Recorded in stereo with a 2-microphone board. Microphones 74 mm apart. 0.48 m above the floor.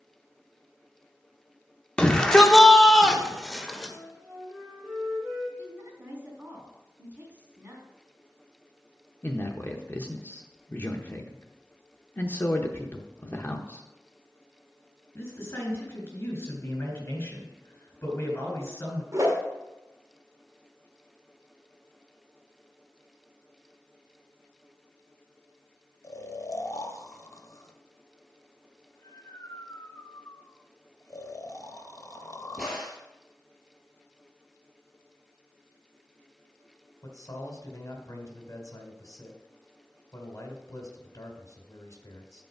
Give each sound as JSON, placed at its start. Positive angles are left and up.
{"t": 2.0, "sound": "a shout", "side_deg": 10, "distance_m": 0.9}
{"t": 3.9, "sound": "a flute", "side_deg": -5, "distance_m": 3.5}
{"t": 5.6, "sound": "a woman speaking", "side_deg": -25, "distance_m": 3.5}
{"t": 9.2, "sound": "a man speaking", "side_deg": 25, "distance_m": 0.8}
{"t": 15.2, "sound": "a man speaking", "side_deg": 30, "distance_m": 3.5}
{"t": 19.1, "sound": "a whoosh", "side_deg": -45, "distance_m": 1.8}
{"t": 26.0, "sound": "snoring", "side_deg": 45, "distance_m": 0.8}
{"t": 32.6, "sound": "a crack", "side_deg": 0, "distance_m": 3.0}
{"t": 37.0, "sound": "a man speaking", "side_deg": 45, "distance_m": 1.8}